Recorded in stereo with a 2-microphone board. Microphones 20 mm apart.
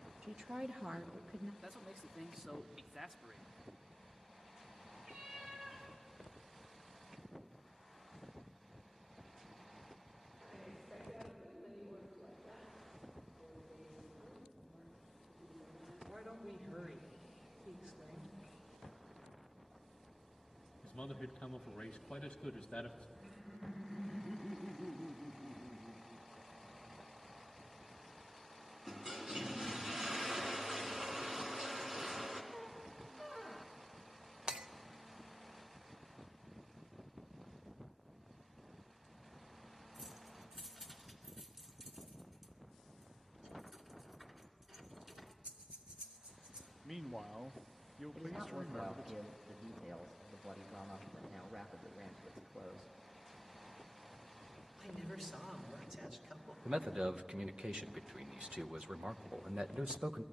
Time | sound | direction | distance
0.2 | a woman speaking | 70° right (ahead or behind) | 1.2 m
1.6 | a man speaking | 20° right (ahead or behind) | 0.8 m
5.0 | a cat meowing | 55° right (ahead or behind) | 6 m
10.4 | a woman speaking | 80° right | 5 m
16.1 | a woman speaking | 70° right (ahead or behind) | 4 m
20.8 | a man speaking | 75° left (ahead or behind) | 1.0 m
23.2 | laughter | 45° right (ahead or behind) | 1.5 m
28.9 | a toilet flushing | 60° right (ahead or behind) | 3.5 m
32.5 | a squeak | 10° right (ahead or behind) | 0.6 m
34.5 | breaking glass | 55° right (ahead or behind) | 0.7 m
40.0 | keys jangling | 20° right (ahead or behind) | 2.5 m
45.4 | breathing | 85° right | 1.3 m
46.8 | a man speaking | 30° right (ahead or behind) | 0.6 m
48.1 | a man speaking | 45° right (ahead or behind) | 1.0 m
54.8 | a man speaking | 25° right (ahead or behind) | 2.5 m
56.6 | a man speaking | 75° right (ahead or behind) | 0.7 m